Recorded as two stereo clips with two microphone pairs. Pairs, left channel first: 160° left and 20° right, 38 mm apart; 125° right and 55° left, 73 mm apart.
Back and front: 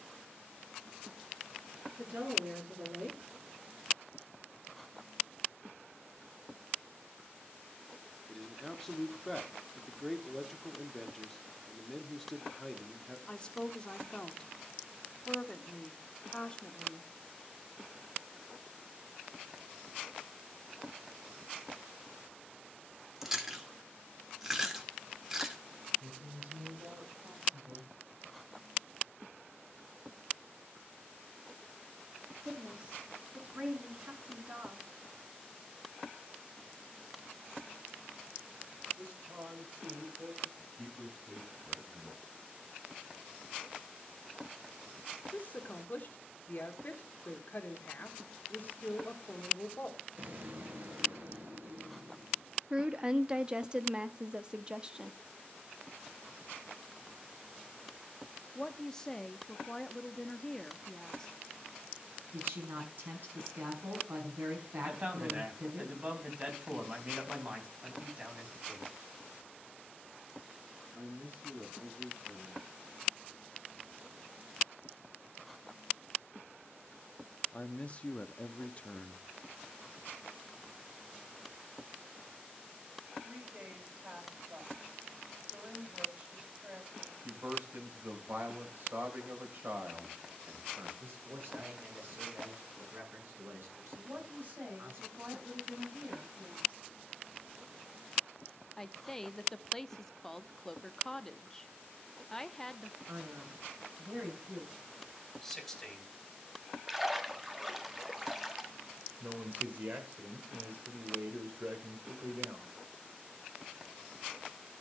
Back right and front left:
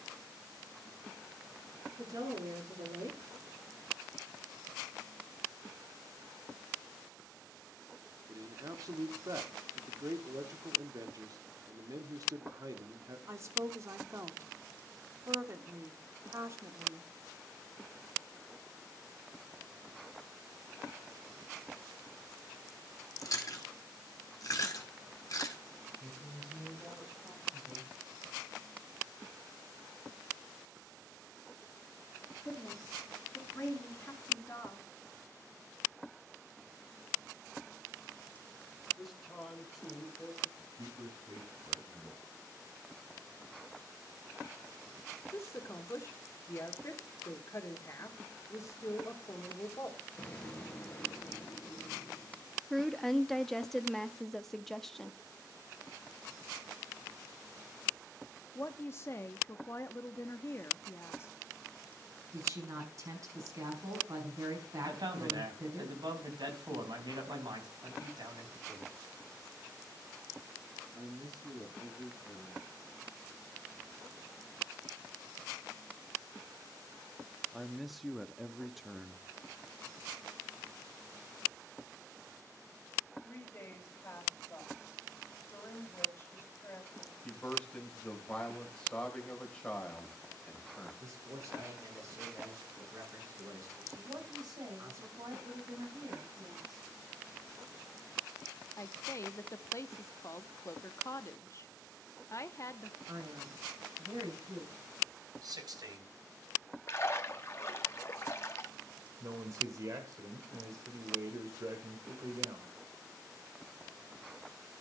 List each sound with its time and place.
2.0 s a woman speaking: 20° left, 10 m
8.3 s a man speaking: 75° left, 1.3 m
13.3 s a woman speaking: 95° left, 1.3 m
23.2 s chewing: 100° right, 2 m
26.0 s a woman speaking: 30° right, 3 m
32.4 s a woman speaking: 65° right, 4 m
39.0 s a man speaking: 35° right, 3 m
40.6 s a man speaking: 55° left, 5.5 m
45.3 s a woman speaking: 165° right, 1.6 m
50.2 s an explosion: 60° right, 3 m
52.7 s a woman speaking: 50° right, 0.6 m
58.5 s a woman speaking: 135° right, 0.6 m
62.3 s a woman speaking: 10° left, 5.5 m
64.8 s a man speaking: 40° left, 4 m
70.9 s a man speaking: 25° left, 8.5 m
77.5 s a man speaking: 145° left, 0.7 m
83.2 s a woman speaking: 70° right, 4.5 m
87.2 s a man speaking: 55° right, 3.5 m
91.0 s a man speaking: 5° left, 5.5 m
94.0 s a woman speaking: 25° left, 4.5 m
98.8 s a woman speaking: 130° right, 0.6 m
103.1 s a man speaking: 15° left, 8.5 m
105.4 s a man speaking: 75° left, 2.5 m
106.9 s a splash: 105° right, 1.0 m
109.2 s a man speaking: 15° left, 1.9 m